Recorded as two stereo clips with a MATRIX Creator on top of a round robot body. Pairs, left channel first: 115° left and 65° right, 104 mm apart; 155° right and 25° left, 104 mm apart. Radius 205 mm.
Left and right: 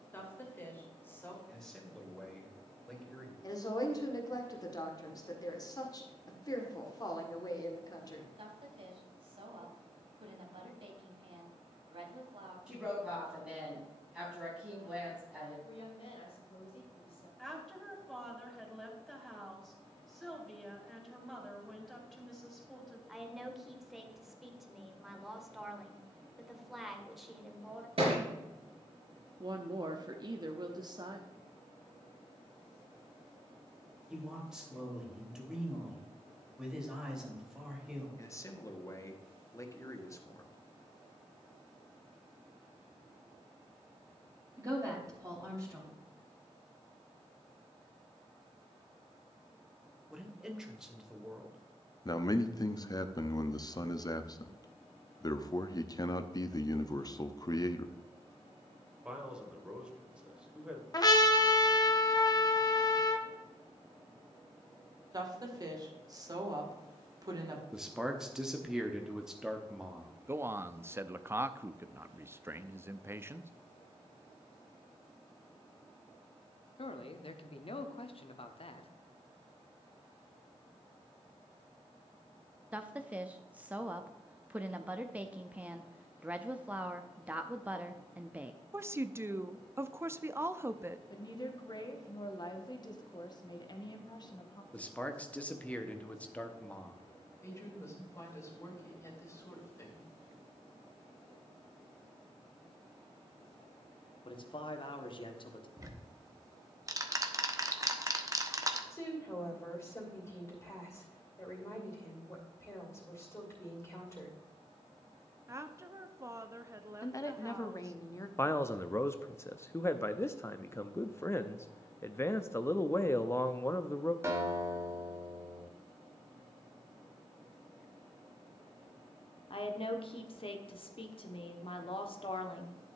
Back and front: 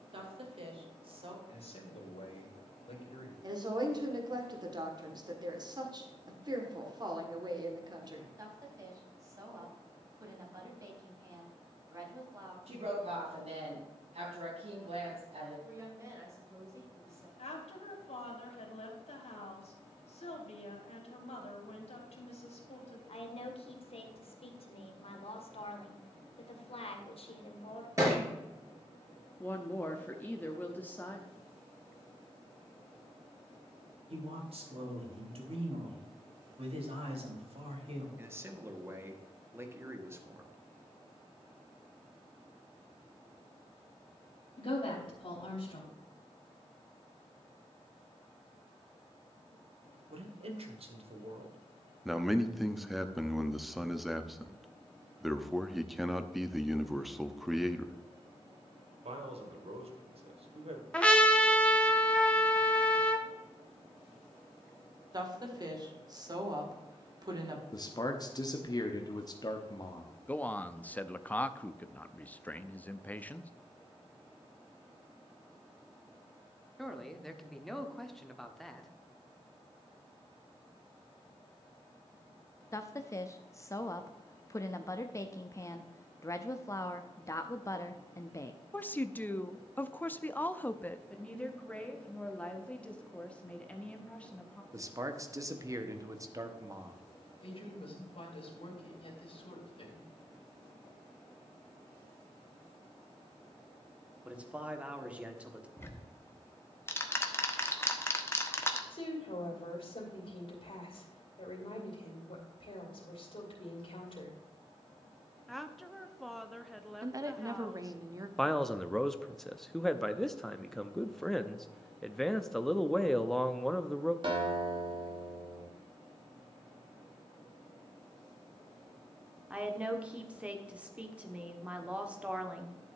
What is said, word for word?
Stuff the fish, soak. And send away the ingredient. It is owing to a neglect of the doctrines that there is such a fearful falling away in the country. Stuff the fish, sew up, put in a buttered baking pan, bread with flour. She broke off and then, after a keen glance at the three young men, I suppose he could be said. After her father had left the house, Sylvia and her mother went up to Missus Fulton. I had no keepsake to speak to me, my lost darling, but the flag which she had bought. One more for either will decide. He walked slowly, dreamily, with his eyes on the far hill. In a similar way, Lake Erie was formed. Go back to Paul Armstrong. What an entrance into the world. Now many things happen when the sun is absent. Therefore he cannot be the universal creator. Miles and the Rose Princess, who had... Stuff the fish, sew up, put in a... The sparks disappeared into its dark maw. Go on, said Lecoq, who could not restrain his impatience. Surely there can be no question about that. Stuff the fish, sew up, put in a buttered baking pan, dredge with flour, dot with butter, and bake. Of course you do. Of course we all hope it. But neither grave nor lively discourse made any impression upon... The sparks disappeared into its dark maw. Adrian doesn't find us working at this sort of thing. But it's five hours yet till it's... Soon, however, something came to pass that reminded him what perils were still to be encountered. After her father had left and that it never rained in your... Miles and the Rose Princess, who had by this time become good friends, advanced a little way along one of the roads. I had no keepsake to speak to me, my lost darling,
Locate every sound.
0.1 s a woman speaking: 45° left, 3 m
1.4 s a man speaking: 160° right, 3.5 m
3.4 s a woman speaking: 65° left, 2.0 m
8.4 s a woman speaking: 30° right, 3.5 m
12.7 s a woman speaking: 15° left, 4 m
15.7 s a woman speaking: 85° left, 3 m
17.4 s a woman speaking: 160° right, 3.5 m
23.1 s a woman speaking: 155° right, 2.5 m
28.0 s a thud: 35° right, 5 m
29.4 s a woman speaking: 90° right, 1.1 m
34.1 s a man speaking: 15° left, 3.5 m
38.1 s a man speaking: 75° left, 1.6 m
44.6 s a woman speaking: 125° right, 3 m
50.1 s a man speaking: 15° left, 2 m
52.0 s a man speaking: 110° left, 1.0 m
59.0 s a man speaking: 15° left, 2 m
60.9 s a trumpet: 130° left, 1.5 m
65.1 s a woman speaking: 20° right, 2 m
67.7 s a man speaking: 150° right, 1.2 m
70.3 s a man speaking: 100° right, 0.7 m
76.8 s a man speaking: 115° left, 1.3 m
82.7 s a woman speaking: 130° right, 0.9 m
88.7 s a woman speaking: 105° right, 0.8 m
91.1 s a woman speaking: 130° left, 1.7 m
94.7 s a man speaking: 45° left, 1.4 m
97.4 s a woman speaking: 175° left, 2.5 m
104.2 s a man speaking: 100° left, 1.7 m
105.8 s ticking: 105° right, 1.5 m
108.9 s a woman speaking: straight behind, 3 m
115.5 s a woman speaking: 65° right, 1.2 m
117.0 s a woman speaking: 65° left, 1.1 m
118.4 s a man speaking: 120° left, 0.8 m
124.2 s a guitar: 5° right, 2.5 m
129.5 s a woman speaking: 100° left, 1.7 m